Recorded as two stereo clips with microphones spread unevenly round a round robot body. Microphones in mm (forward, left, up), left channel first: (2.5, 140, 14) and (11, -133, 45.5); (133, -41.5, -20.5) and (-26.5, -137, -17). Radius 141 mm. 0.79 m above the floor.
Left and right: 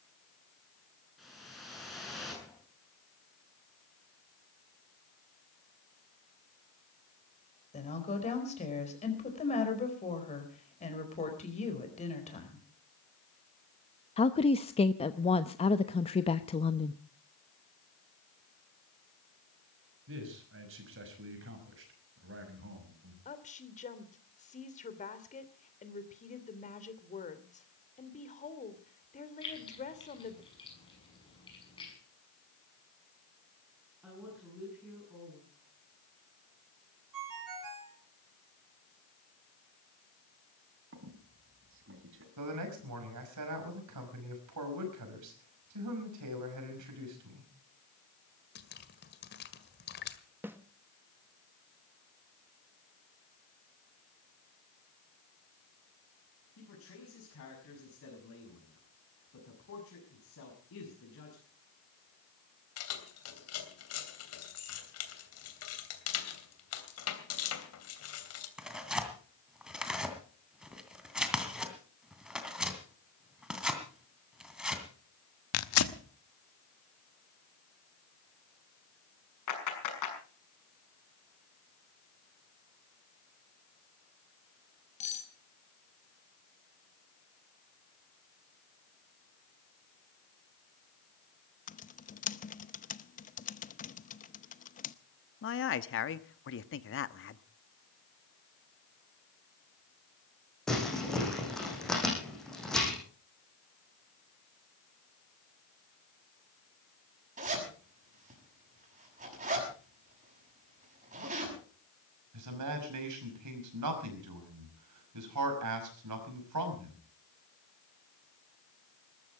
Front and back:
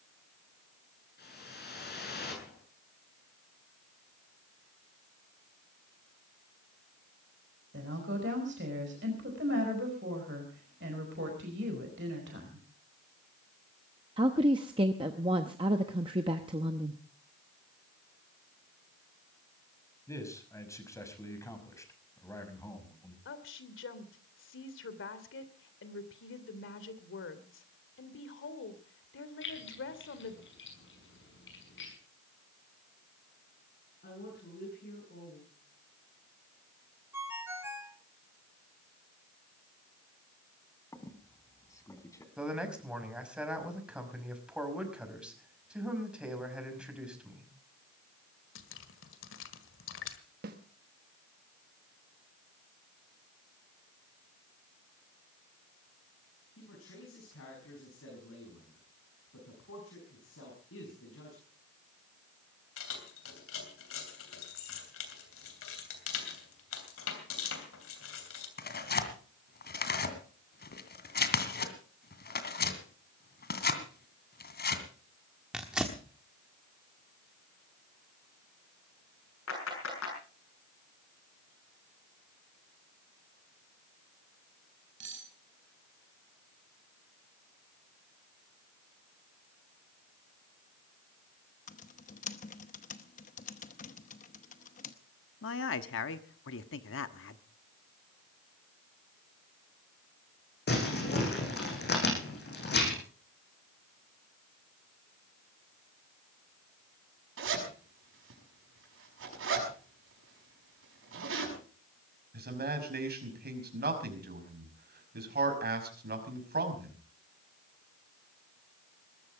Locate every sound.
1.2 s a whoosh: straight ahead, 8 m
7.7 s a woman speaking: 155° left, 4.5 m
14.2 s a woman speaking: 145° left, 0.7 m
20.1 s a man speaking: 45° right, 6 m
23.2 s a woman speaking: 30° left, 2.5 m
29.4 s keys jangling: 20° left, 6.5 m
34.0 s a woman speaking: 5° right, 9.5 m
37.1 s a ringtone: 70° right, 4.5 m
40.9 s a squeak: 45° right, 2.5 m
42.4 s a man speaking: 65° right, 6 m
48.5 s dripping: 40° left, 1.7 m
50.4 s a snare drum: 175° right, 1.2 m
56.6 s a man speaking: 50° left, 6 m
62.8 s keys jangling: 55° left, 3 m
68.6 s tearing paper: straight ahead, 2.5 m
75.5 s tearing paper: 125° left, 1.1 m
79.5 s a clap: 70° left, 6.5 m
85.0 s cutlery clinking: 160° left, 3 m
91.7 s typing on a keyboard: 55° left, 0.8 m
95.4 s a man speaking: 50° left, 1.1 m
100.7 s crumpling: 5° left, 8 m
107.4 s a zipper: 150° right, 7 m
112.3 s a man speaking: 115° right, 5.5 m